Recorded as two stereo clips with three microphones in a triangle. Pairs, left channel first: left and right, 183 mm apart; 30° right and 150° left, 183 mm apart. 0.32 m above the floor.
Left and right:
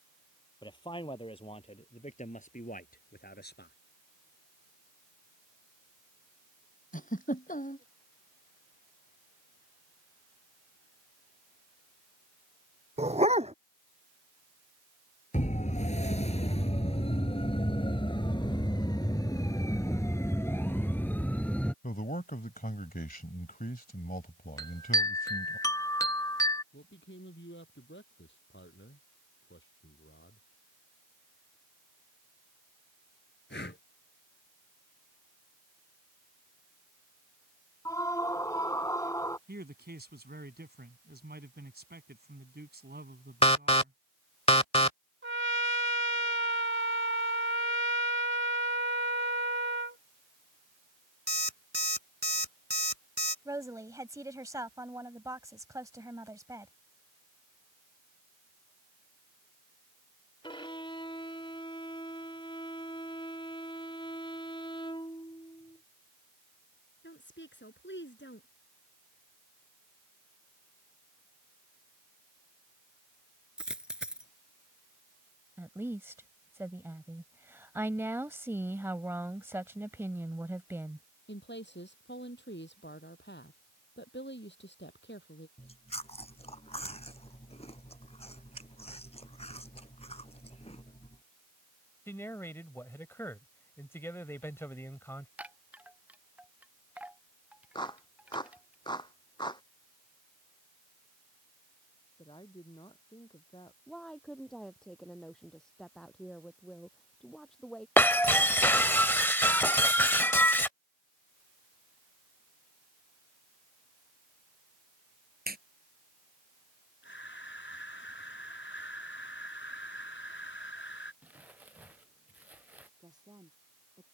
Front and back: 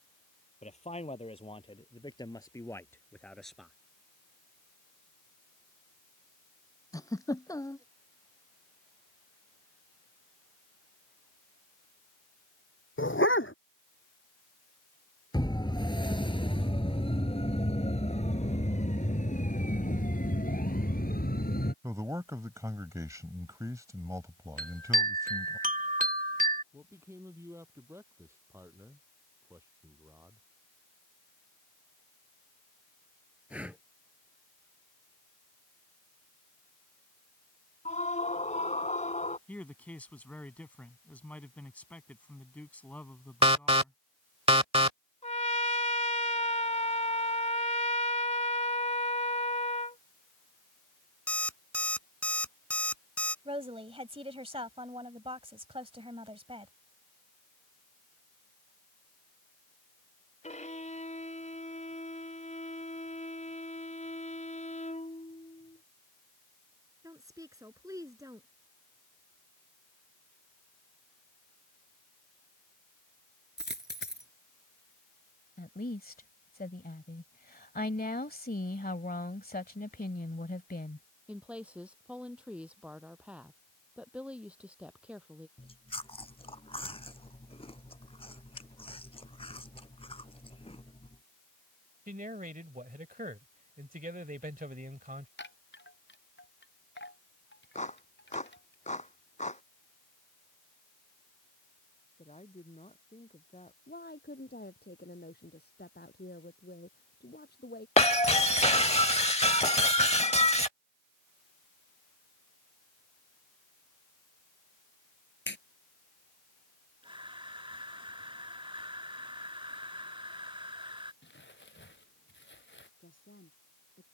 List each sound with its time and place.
0.6 s a man speaking: 25° left; by 3.8 s 65° left
6.9 s a giggle: 45° left
13.0 s a dog barking: 30° right
15.3 s a siren: 40° left; by 21.7 s 5° left
21.8 s a man speaking: 80° left
24.6 s a chime: 150° left
26.7 s a man speaking: 75° left
33.5 s breathing: 65° left
37.9 s a scream: 20° left
39.5 s a man speaking: 110° right
43.4 s an alarm: 120° left
45.2 s a trumpet: 85° right
51.3 s an alarm clock: 115° right
53.5 s a woman speaking: 155° right
60.4 s a violin: 25° left
67.0 s a woman speaking: 80° left
73.6 s a dropped coin: 5° right
75.6 s a woman speaking: 15° right
81.3 s a woman speaking: 65° left
85.6 s chewing: 30° left
92.1 s a man speaking: 160° left
95.4 s a chime: 5° right
97.8 s a clap: 25° left
102.2 s a woman speaking: 25° left
103.9 s a woman speaking: 5° left
108.0 s breaking glass: 15° left
115.5 s a clap: 50° right
117.0 s breathing: 85° left
121.2 s crumpling: 5° right
123.0 s a woman speaking: 20° right